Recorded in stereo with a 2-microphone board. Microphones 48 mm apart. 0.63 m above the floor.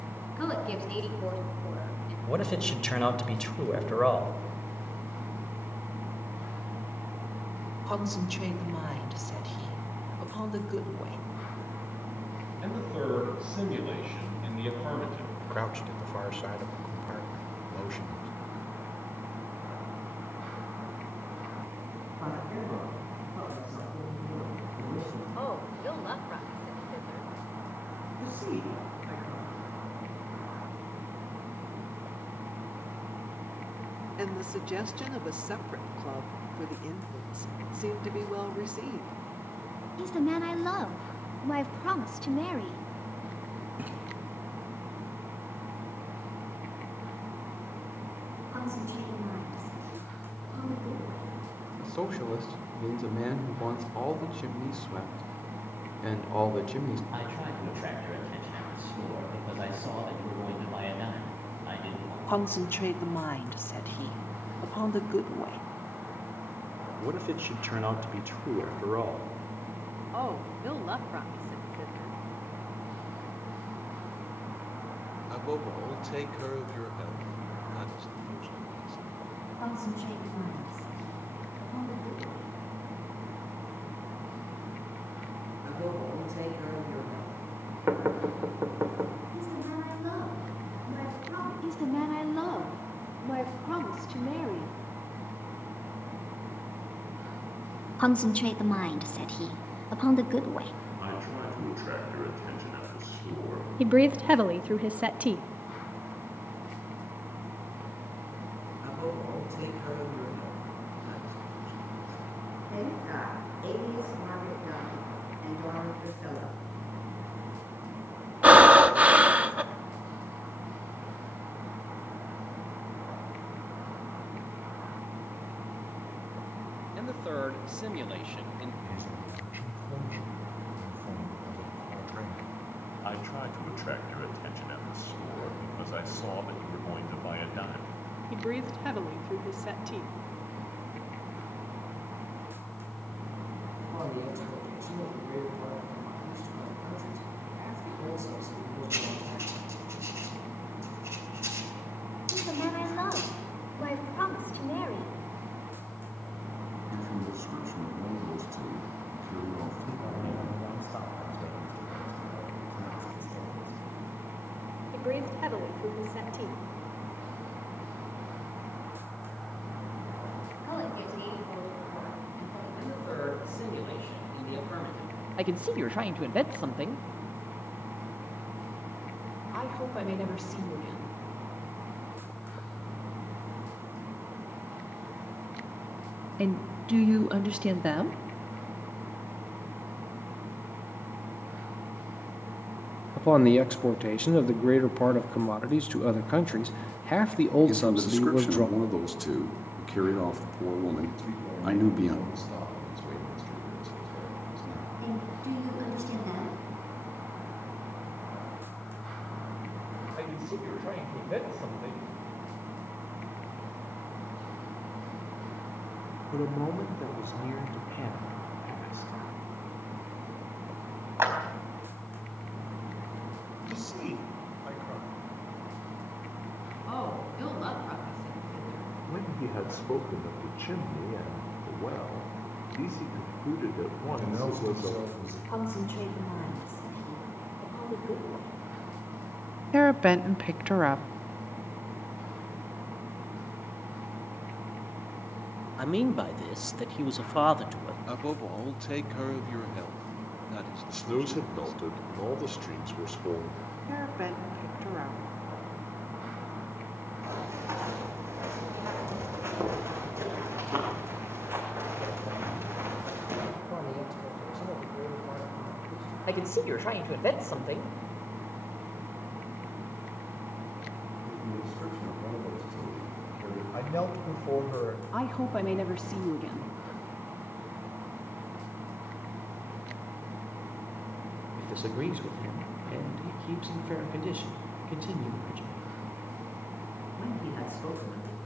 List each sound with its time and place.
0.4 s a woman speaking: 25° left (ahead or behind), 6 m
2.3 s a man speaking: 15° left (ahead or behind), 2.5 m
7.9 s a woman speaking: centre (ahead or behind), 3 m
12.6 s a man speaking: 20° right (ahead or behind), 4 m
15.4 s a man speaking: 15° left (ahead or behind), 2.0 m
22.2 s a man speaking: 35° right (ahead or behind), 5 m
25.4 s a woman speaking: 35° left (ahead or behind), 2.5 m
28.2 s a man speaking: 45° right (ahead or behind), 9 m
34.2 s a woman speaking: 25° right (ahead or behind), 1.1 m
40.0 s a woman speaking: 15° left (ahead or behind), 0.8 m
43.8 s a splash: 40° right (ahead or behind), 5.5 m
48.5 s a woman speaking: 70° right (ahead or behind), 9 m
51.8 s a man speaking: 20° left (ahead or behind), 2 m
57.1 s a man speaking: 50° right (ahead or behind), 4 m
62.3 s a woman speaking: 50° left (ahead or behind), 1.3 m
67.0 s a man speaking: 55° right (ahead or behind), 1.3 m
70.1 s a woman speaking: 45° right (ahead or behind), 1.3 m
75.3 s a man speaking: 10° right (ahead or behind), 2 m
79.6 s a woman speaking: 70° left (ahead or behind), 3.5 m
85.6 s a man speaking: 85° right, 8 m
87.9 s knocking: 65° right (ahead or behind), 1.9 m
89.3 s a woman speaking: 80° right, 10 m
91.6 s a woman speaking: 5° left (ahead or behind), 1.8 m
98.0 s a woman speaking: 30° left (ahead or behind), 1.2 m
101.0 s a man speaking: 80° right, 8 m
103.8 s a woman speaking: 30° right (ahead or behind), 0.8 m
108.8 s a man speaking: 65° right (ahead or behind), 8.5 m
112.7 s a woman speaking: 45° right (ahead or behind), 9.5 m
118.4 s breathing: 30° right (ahead or behind), 1.3 m
127.0 s a man speaking: 20° right (ahead or behind), 1.1 m
128.8 s a man speaking: 45° right (ahead or behind), 2.5 m
133.0 s a man speaking: 70° left (ahead or behind), 3 m
138.3 s a woman speaking: 10° right (ahead or behind), 1.4 m
143.8 s a man speaking: 80° right, 6.5 m
148.9 s writing: 70° right (ahead or behind), 4 m
152.3 s a woman speaking: 45° left (ahead or behind), 3 m
156.9 s a man speaking: 80° right, 3.5 m
159.8 s a man speaking: 50° left (ahead or behind), 3.5 m
164.9 s a woman speaking: 55° right (ahead or behind), 2 m
170.6 s a woman speaking: 55° left (ahead or behind), 5.5 m
172.8 s a man speaking: 50° left (ahead or behind), 7 m
175.4 s a man speaking: 30° right (ahead or behind), 0.6 m
179.5 s a woman speaking: 5° left (ahead or behind), 3 m
186.4 s a woman speaking: 25° right (ahead or behind), 0.9 m
193.2 s a man speaking: 30° left (ahead or behind), 0.6 m
197.7 s a man speaking: 5° right (ahead or behind), 1.6 m
201.2 s a man speaking: 10° left (ahead or behind), 8.5 m
205.0 s a woman speaking: 75° right (ahead or behind), 8 m
210.2 s a man speaking: 15° right (ahead or behind), 2.5 m
216.3 s a man speaking: 60° left (ahead or behind), 1.6 m
221.2 s a clap: 60° right (ahead or behind), 4.5 m
223.7 s a man speaking: 5° right (ahead or behind), 3.5 m
226.9 s a woman speaking: 15° left (ahead or behind), 7.5 m
229.1 s a man speaking: 60° left (ahead or behind), 1.6 m
234.1 s a man speaking: 60° right (ahead or behind), 2.5 m
235.5 s a woman speaking: 55° left (ahead or behind), 2 m
239.7 s a woman speaking: 25° right (ahead or behind), 0.5 m
245.8 s a man speaking: 10° left (ahead or behind), 0.8 m
248.1 s a man speaking: 20° left (ahead or behind), 0.7 m
250.9 s a man speaking: 10° left (ahead or behind), 1.7 m
253.9 s a woman speaking: 60° right (ahead or behind), 1.9 m
257.2 s running footsteps: 70° right (ahead or behind), 10 m; by 263.5 s 55° right (ahead or behind), 5.5 m
263.6 s a man speaking: 5° right (ahead or behind), 2.5 m
266.3 s a man speaking: 70° left (ahead or behind), 1.9 m
271.2 s a man speaking: 15° right (ahead or behind), 3.5 m
273.7 s a man speaking: 75° left (ahead or behind), 2 m
275.1 s a woman speaking: 20° left (ahead or behind), 1.2 m
281.6 s a man speaking: 35° right (ahead or behind), 2 m
287.2 s a man speaking: 45° left (ahead or behind), 7 m